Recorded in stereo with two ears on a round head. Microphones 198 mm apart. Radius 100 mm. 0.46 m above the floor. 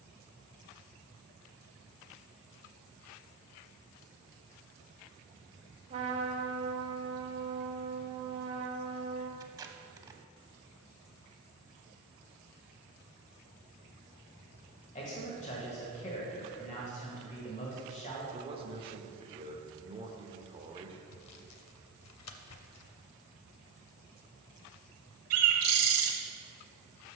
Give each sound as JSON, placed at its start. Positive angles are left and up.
{"t": 5.9, "sound": "a trumpet", "side_deg": -30, "distance_m": 1.3}
{"t": 9.4, "sound": "tape being pulled", "side_deg": -15, "distance_m": 0.6}
{"t": 14.9, "sound": "a man speaking", "side_deg": 30, "distance_m": 1.5}
{"t": 18.3, "sound": "a man speaking", "side_deg": -25, "distance_m": 0.9}
{"t": 21.1, "sound": "sawing", "side_deg": 85, "distance_m": 0.6}
{"t": 25.3, "sound": "a bird", "side_deg": -65, "distance_m": 1.3}